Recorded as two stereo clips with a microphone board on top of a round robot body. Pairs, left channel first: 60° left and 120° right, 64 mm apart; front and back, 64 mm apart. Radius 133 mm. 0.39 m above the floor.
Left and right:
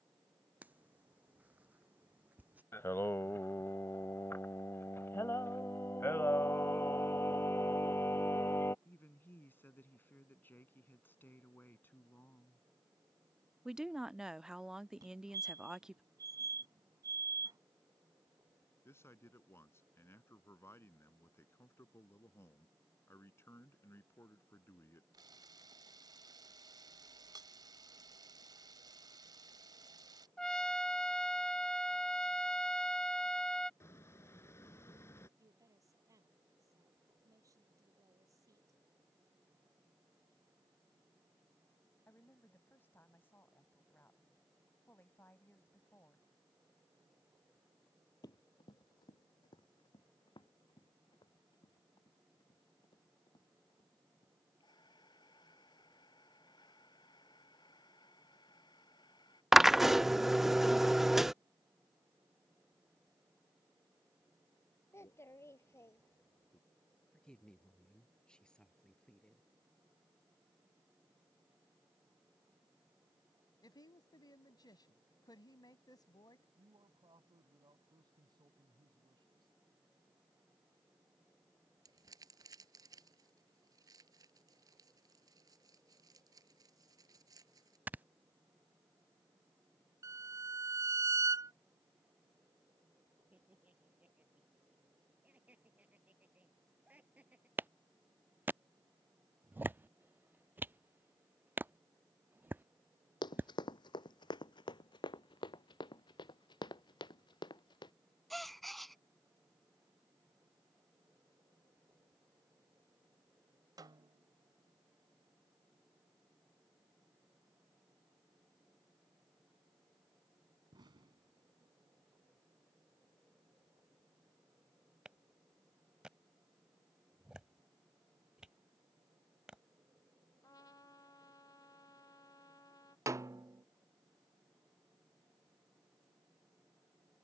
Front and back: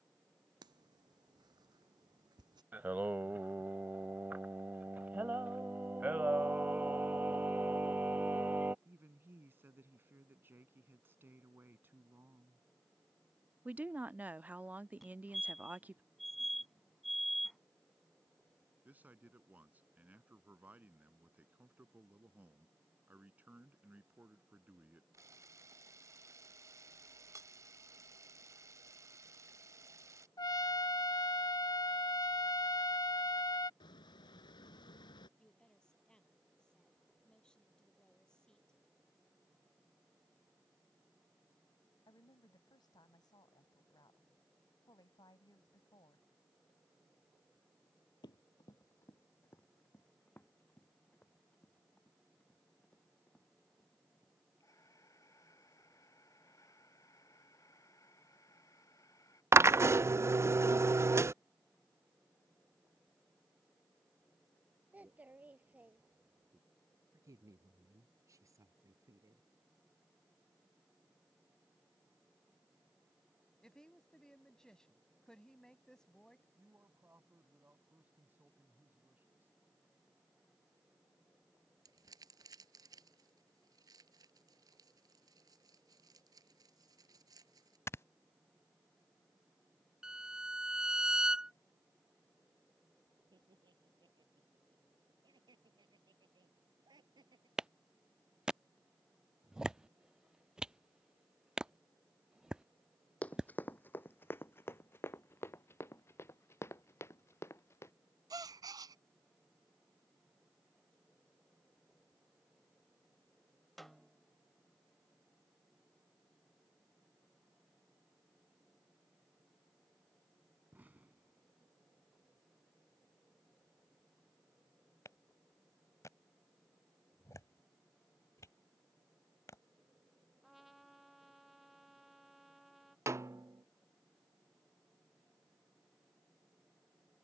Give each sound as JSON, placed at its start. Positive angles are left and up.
{"t": 0.6, "sound": "writing", "azimuth_deg": 170}
{"t": 2.7, "sound": "singing", "azimuth_deg": 115}
{"t": 8.8, "sound": "a woman speaking", "azimuth_deg": 120}
{"t": 13.7, "sound": "a woman speaking", "azimuth_deg": 170}
{"t": 15.0, "sound": "a fire alarm", "azimuth_deg": -90}
{"t": 18.9, "sound": "a man speaking", "azimuth_deg": 115}
{"t": 25.1, "sound": "a camera shutter", "azimuth_deg": -140}
{"t": 30.4, "sound": "a trumpet", "azimuth_deg": -20}
{"t": 33.8, "sound": "a squeak", "azimuth_deg": 5}
{"t": 35.4, "sound": "a woman speaking", "azimuth_deg": -80}
{"t": 42.1, "sound": "a woman speaking", "azimuth_deg": 0}
{"t": 48.2, "sound": "running footsteps", "azimuth_deg": 25}
{"t": 54.6, "sound": "breathing", "azimuth_deg": 45}
{"t": 59.5, "sound": "a drill", "azimuth_deg": 155}
{"t": 64.9, "sound": "a child speaking", "azimuth_deg": 110}
{"t": 67.1, "sound": "a woman speaking", "azimuth_deg": 140}
{"t": 73.6, "sound": "a woman speaking", "azimuth_deg": 80}
{"t": 76.6, "sound": "a man speaking", "azimuth_deg": -120}
{"t": 81.8, "sound": "crumpling", "azimuth_deg": -150}
{"t": 87.9, "sound": "snoring", "azimuth_deg": -55}
{"t": 90.0, "sound": "a violin", "azimuth_deg": -105}
{"t": 93.3, "sound": "laughter", "azimuth_deg": 170}
{"t": 97.6, "sound": "a clap", "azimuth_deg": -110}
{"t": 103.2, "sound": "running footsteps", "azimuth_deg": 75}
{"t": 108.3, "sound": "a gasp", "azimuth_deg": 150}
{"t": 113.8, "sound": "a snare drum", "azimuth_deg": -90}
{"t": 120.7, "sound": "an explosion", "azimuth_deg": -115}
{"t": 125.0, "sound": "a clap", "azimuth_deg": -40}
{"t": 130.4, "sound": "a trumpet", "azimuth_deg": 95}
{"t": 133.1, "sound": "a snare drum", "azimuth_deg": -150}